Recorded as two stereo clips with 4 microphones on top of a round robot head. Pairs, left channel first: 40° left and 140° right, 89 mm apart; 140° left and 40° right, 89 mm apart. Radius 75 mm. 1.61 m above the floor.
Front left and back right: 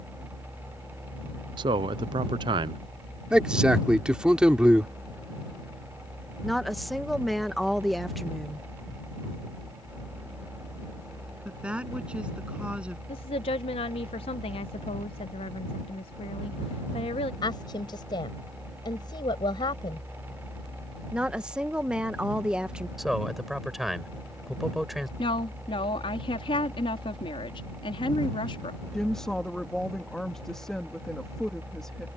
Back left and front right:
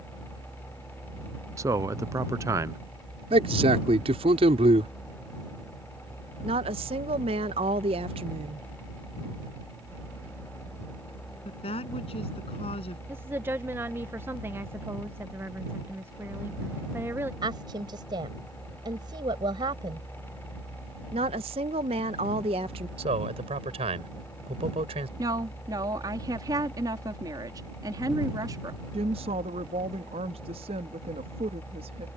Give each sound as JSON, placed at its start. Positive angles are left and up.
{"t": 1.6, "sound": "a man speaking", "azimuth_deg": -100}
{"t": 3.3, "sound": "a man speaking", "azimuth_deg": -55}
{"t": 6.4, "sound": "a woman speaking", "azimuth_deg": -45}
{"t": 11.4, "sound": "a woman speaking", "azimuth_deg": 145}
{"t": 13.1, "sound": "a woman speaking", "azimuth_deg": 25}
{"t": 17.4, "sound": "a woman speaking", "azimuth_deg": 0}
{"t": 21.1, "sound": "a woman speaking", "azimuth_deg": -55}
{"t": 23.0, "sound": "a man speaking", "azimuth_deg": -50}
{"t": 25.2, "sound": "a woman speaking", "azimuth_deg": 10}
{"t": 28.9, "sound": "a woman speaking", "azimuth_deg": -40}